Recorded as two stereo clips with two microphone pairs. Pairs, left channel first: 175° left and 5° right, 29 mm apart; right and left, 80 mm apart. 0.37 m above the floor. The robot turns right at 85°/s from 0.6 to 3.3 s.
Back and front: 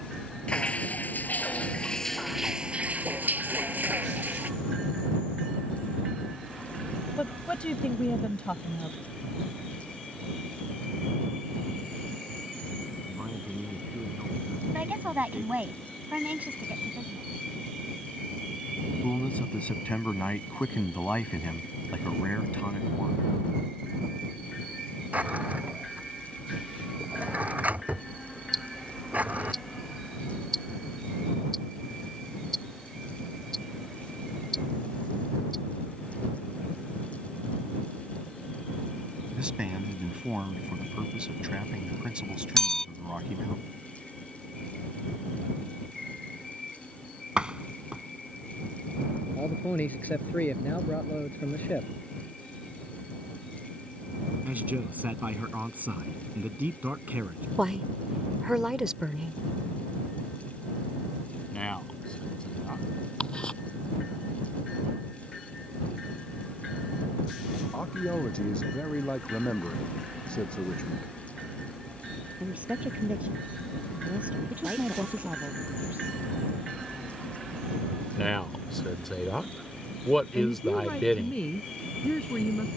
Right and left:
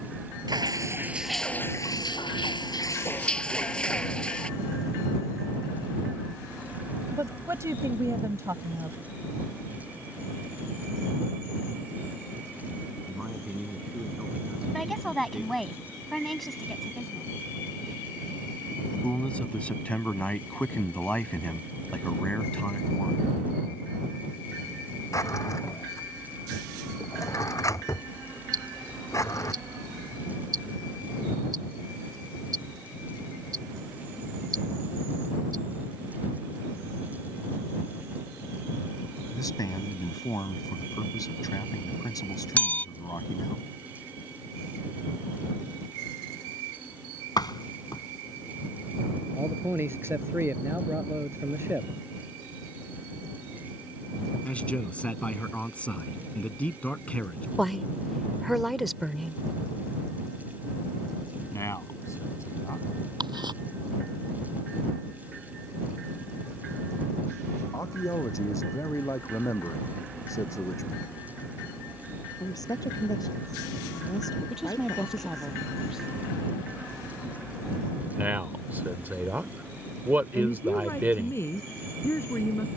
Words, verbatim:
What, what do you think we have been talking of? In my opinion, the true and healthy constitution... But I guess all that can wait, for I'm anxious to get to business. The coolness of the September night quickened the life in him like a rare tonic water. This band had been formed for the purpose of trapping the principal streams of the Rocky Mountain. All the ponies except three have now brought loads from the ship. As Jo sat by her aunt's side in the deep dark carriage. Why, her light is burning. Now, archaeology is very like remembering, said Sir Richmond. I respect your convictions. I also Which is my best travel rumors. Now, said Zadok, what if is thy bidding? To me, here's where you must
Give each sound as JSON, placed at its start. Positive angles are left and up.
{"t": 0.5, "sound": "dripping", "azimuth_deg": 120}
{"t": 7.2, "sound": "a woman speaking", "azimuth_deg": 130}
{"t": 13.1, "sound": "a man speaking", "azimuth_deg": 10}
{"t": 14.7, "sound": "a woman speaking", "azimuth_deg": 0}
{"t": 19.0, "sound": "a man speaking", "azimuth_deg": -160}
{"t": 25.1, "sound": "a drawer", "azimuth_deg": -40}
{"t": 28.5, "sound": "ticking", "azimuth_deg": 95}
{"t": 39.3, "sound": "a man speaking", "azimuth_deg": -60}
{"t": 42.6, "sound": "a bell", "azimuth_deg": -145}
{"t": 47.4, "sound": "a door slam", "azimuth_deg": -65}
{"t": 49.4, "sound": "a man speaking", "azimuth_deg": 150}
{"t": 54.5, "sound": "a man speaking", "azimuth_deg": -15}
{"t": 57.6, "sound": "a woman speaking", "azimuth_deg": 5}
{"t": 61.5, "sound": "a man speaking", "azimuth_deg": -135}
{"t": 63.2, "sound": "ticking", "azimuth_deg": 115}
{"t": 67.7, "sound": "a man speaking", "azimuth_deg": -135}
{"t": 72.4, "sound": "a woman speaking", "azimuth_deg": -50}
{"t": 74.5, "sound": "a woman speaking", "azimuth_deg": 10}
{"t": 78.2, "sound": "a man speaking", "azimuth_deg": 105}
{"t": 80.3, "sound": "a woman speaking", "azimuth_deg": -145}